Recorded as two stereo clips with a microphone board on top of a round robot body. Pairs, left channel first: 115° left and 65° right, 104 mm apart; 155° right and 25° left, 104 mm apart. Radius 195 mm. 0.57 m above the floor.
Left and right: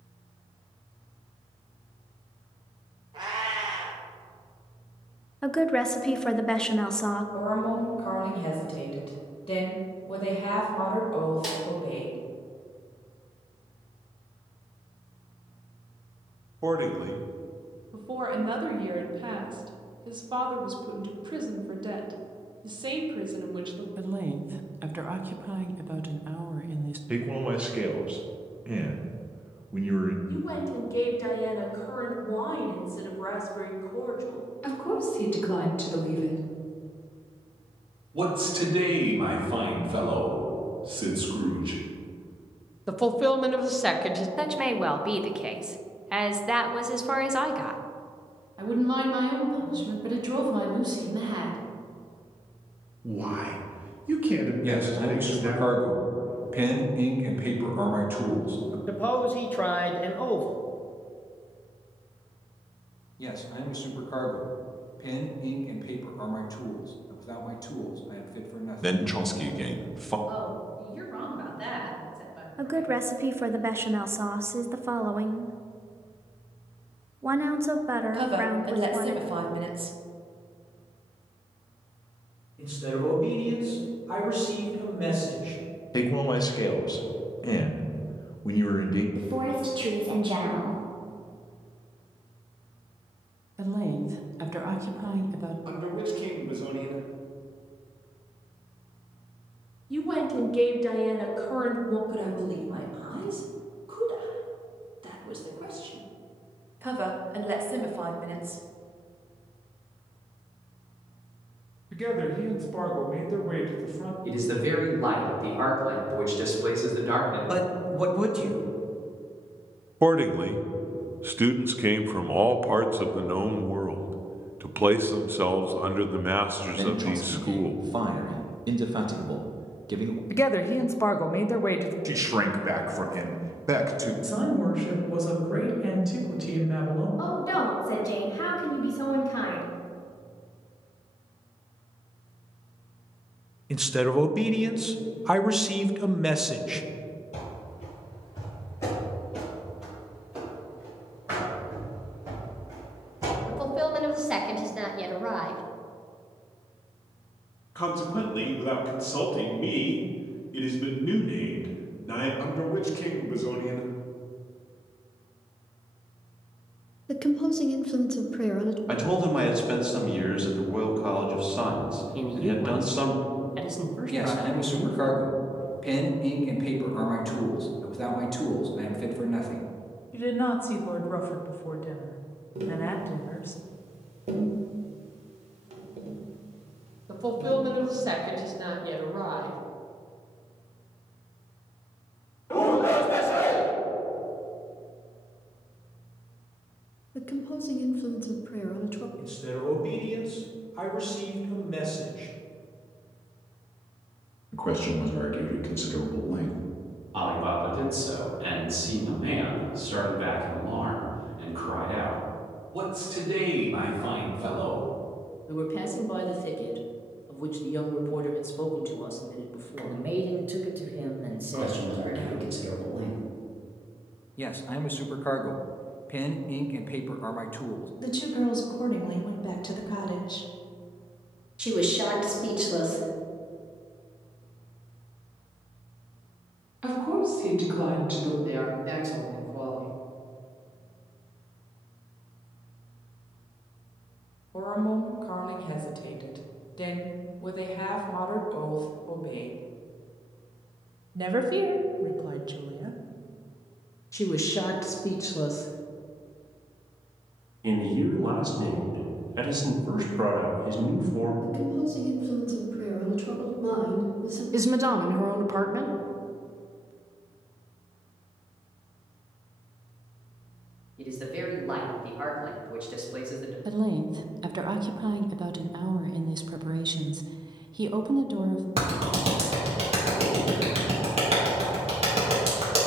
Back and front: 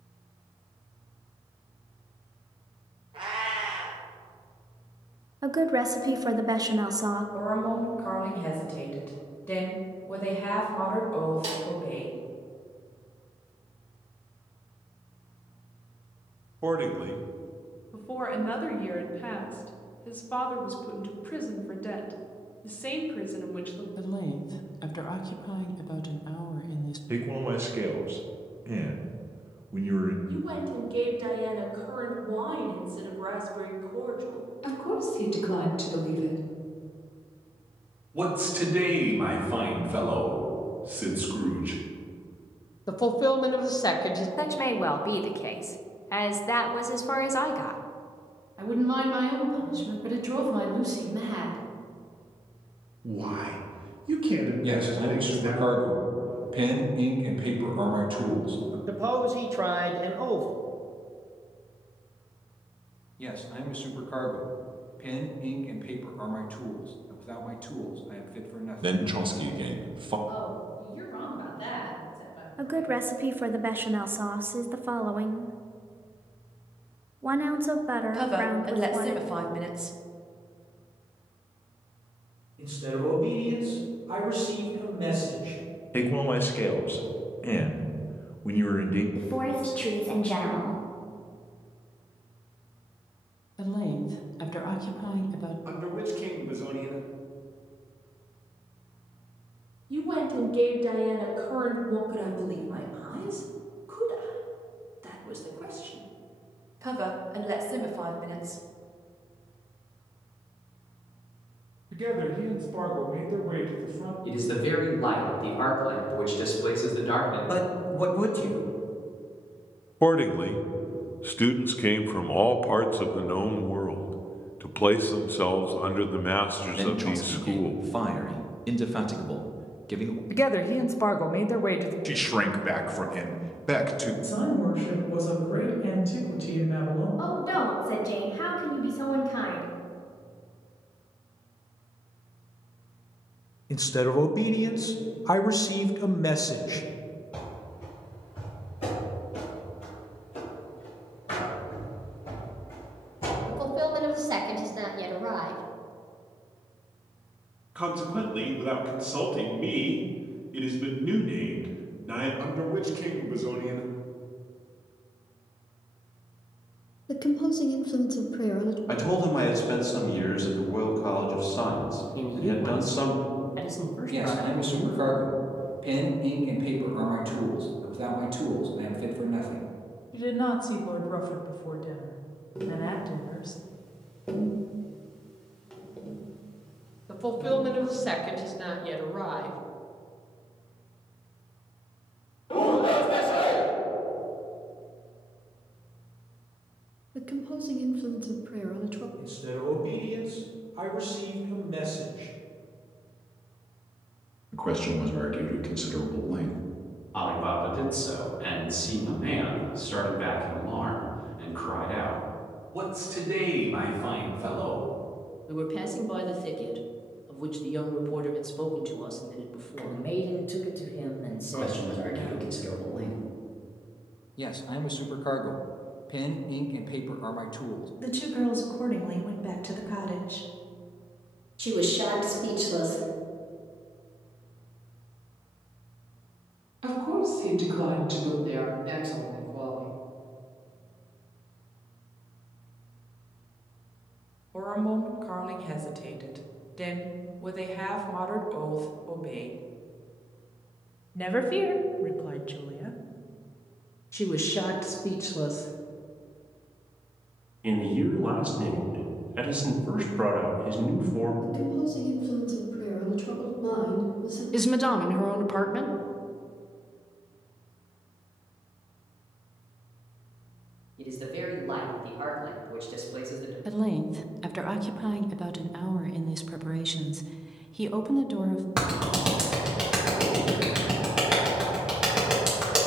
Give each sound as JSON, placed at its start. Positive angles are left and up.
{"t": 3.1, "sound": "a cat meowing", "azimuth_deg": -15, "distance_m": 0.8}
{"t": 5.4, "sound": "a woman speaking", "azimuth_deg": 35, "distance_m": 0.6}
{"t": 7.3, "sound": "a woman speaking", "azimuth_deg": 145, "distance_m": 1.2}
{"t": 11.4, "sound": "a snare drum", "azimuth_deg": 20, "distance_m": 2.0}
{"t": 16.6, "sound": "a man speaking", "azimuth_deg": -30, "distance_m": 0.9}
{"t": 17.9, "sound": "a woman speaking", "azimuth_deg": -90, "distance_m": 1.1}
{"t": 24.0, "sound": "a woman speaking", "azimuth_deg": -130, "distance_m": 0.7}
{"t": 27.1, "sound": "a man speaking", "azimuth_deg": 0, "distance_m": 0.8}
{"t": 30.3, "sound": "a woman speaking", "azimuth_deg": 55, "distance_m": 1.4}
{"t": 34.6, "sound": "a woman speaking", "azimuth_deg": -175, "distance_m": 1.8}
{"t": 38.1, "sound": "a man speaking", "azimuth_deg": -45, "distance_m": 1.6}
{"t": 42.9, "sound": "a woman speaking", "azimuth_deg": -155, "distance_m": 0.7}
{"t": 44.4, "sound": "a woman speaking", "azimuth_deg": -145, "distance_m": 0.7}
{"t": 48.6, "sound": "a woman speaking", "azimuth_deg": -25, "distance_m": 1.4}
{"t": 53.0, "sound": "a man speaking", "azimuth_deg": 5, "distance_m": 1.0}
{"t": 54.6, "sound": "a man speaking", "azimuth_deg": 0, "distance_m": 1.3}
{"t": 58.9, "sound": "a man speaking", "azimuth_deg": 55, "distance_m": 0.7}
{"t": 63.2, "sound": "a man speaking", "azimuth_deg": 135, "distance_m": 1.1}
{"t": 68.8, "sound": "a man speaking", "azimuth_deg": 25, "distance_m": 0.8}
{"t": 70.3, "sound": "a woman speaking", "azimuth_deg": -150, "distance_m": 2.5}
{"t": 72.6, "sound": "a woman speaking", "azimuth_deg": -25, "distance_m": 0.6}
{"t": 78.1, "sound": "a woman speaking", "azimuth_deg": -60, "distance_m": 0.8}
{"t": 82.6, "sound": "a man speaking", "azimuth_deg": 0, "distance_m": 2.0}
{"t": 85.9, "sound": "a man speaking", "azimuth_deg": 140, "distance_m": 0.9}
{"t": 89.2, "sound": "a woman speaking", "azimuth_deg": -85, "distance_m": 0.8}
{"t": 93.6, "sound": "a woman speaking", "azimuth_deg": -120, "distance_m": 0.9}
{"t": 95.7, "sound": "a man speaking", "azimuth_deg": -40, "distance_m": 1.5}
{"t": 99.9, "sound": "a woman speaking", "azimuth_deg": 20, "distance_m": 1.5}
{"t": 102.1, "sound": "a woman speaking", "azimuth_deg": -40, "distance_m": 1.8}
{"t": 106.8, "sound": "a woman speaking", "azimuth_deg": -15, "distance_m": 1.2}
{"t": 111.9, "sound": "a man speaking", "azimuth_deg": 25, "distance_m": 1.1}
{"t": 114.2, "sound": "a man speaking", "azimuth_deg": -130, "distance_m": 1.9}
{"t": 117.5, "sound": "a man speaking", "azimuth_deg": -140, "distance_m": 1.2}
{"t": 120.0, "sound": "a man speaking", "azimuth_deg": -110, "distance_m": 0.6}
{"t": 126.8, "sound": "a man speaking", "azimuth_deg": -70, "distance_m": 0.7}
{"t": 130.3, "sound": "a man speaking", "azimuth_deg": 160, "distance_m": 0.6}
{"t": 132.1, "sound": "a man speaking", "azimuth_deg": -70, "distance_m": 0.8}
{"t": 134.2, "sound": "a woman speaking", "azimuth_deg": -150, "distance_m": 1.6}
{"t": 137.2, "sound": "a woman speaking", "azimuth_deg": 160, "distance_m": 1.7}
{"t": 143.7, "sound": "a man speaking", "azimuth_deg": -150, "distance_m": 0.6}
{"t": 147.3, "sound": "running footsteps", "azimuth_deg": 125, "distance_m": 1.0}
{"t": 153.5, "sound": "a woman speaking", "azimuth_deg": 10, "distance_m": 1.0}
{"t": 157.8, "sound": "a man speaking", "azimuth_deg": 80, "distance_m": 1.2}
{"t": 162.4, "sound": "a man speaking", "azimuth_deg": 60, "distance_m": 1.3}
{"t": 167.1, "sound": "a woman speaking", "azimuth_deg": -165, "distance_m": 0.7}
{"t": 168.9, "sound": "a man speaking", "azimuth_deg": -140, "distance_m": 1.4}
{"t": 172.2, "sound": "a man speaking", "azimuth_deg": -145, "distance_m": 1.0}
{"t": 174.1, "sound": "a man speaking", "azimuth_deg": 25, "distance_m": 1.6}
{"t": 180.1, "sound": "a woman speaking", "azimuth_deg": 175, "distance_m": 1.0}
{"t": 182.6, "sound": "tapping", "azimuth_deg": -75, "distance_m": 0.7}
{"t": 187.1, "sound": "a woman speaking", "azimuth_deg": -65, "distance_m": 1.2}
{"t": 192.5, "sound": "a shout", "azimuth_deg": 180, "distance_m": 1.1}
{"t": 197.2, "sound": "a woman speaking", "azimuth_deg": 75, "distance_m": 0.8}
{"t": 199.2, "sound": "a man speaking", "azimuth_deg": 30, "distance_m": 2.5}
{"t": 204.5, "sound": "a man speaking", "azimuth_deg": 130, "distance_m": 1.1}
{"t": 207.1, "sound": "a man speaking", "azimuth_deg": -85, "distance_m": 2.0}
{"t": 212.7, "sound": "a man speaking", "azimuth_deg": -35, "distance_m": 1.9}
{"t": 215.5, "sound": "a woman speaking", "azimuth_deg": 125, "distance_m": 1.1}
{"t": 219.8, "sound": "a man speaking", "azimuth_deg": -115, "distance_m": 1.0}
{"t": 221.5, "sound": "a man speaking", "azimuth_deg": -80, "distance_m": 1.8}
{"t": 224.4, "sound": "a man speaking", "azimuth_deg": 180, "distance_m": 0.7}
{"t": 228.0, "sound": "a woman speaking", "azimuth_deg": 140, "distance_m": 1.3}
{"t": 231.6, "sound": "a woman speaking", "azimuth_deg": 15, "distance_m": 1.8}
{"t": 236.8, "sound": "a woman speaking", "azimuth_deg": 5, "distance_m": 2.0}
{"t": 238.4, "sound": "a man speaking", "azimuth_deg": -5, "distance_m": 1.9}
{"t": 244.5, "sound": "a woman speaking", "azimuth_deg": 115, "distance_m": 1.2}
{"t": 251.2, "sound": "a woman speaking", "azimuth_deg": -90, "distance_m": 0.8}
{"t": 254.1, "sound": "a woman speaking", "azimuth_deg": 155, "distance_m": 0.7}
{"t": 257.6, "sound": "a man speaking", "azimuth_deg": -50, "distance_m": 1.4}
{"t": 261.4, "sound": "a woman speaking", "azimuth_deg": -130, "distance_m": 2.0}
{"t": 264.5, "sound": "a woman speaking", "azimuth_deg": -75, "distance_m": 0.7}
{"t": 271.0, "sound": "a man speaking", "azimuth_deg": 10, "distance_m": 1.8}
{"t": 273.6, "sound": "a woman speaking", "azimuth_deg": -65, "distance_m": 0.6}
{"t": 278.8, "sound": "a clap", "azimuth_deg": -60, "distance_m": 1.9}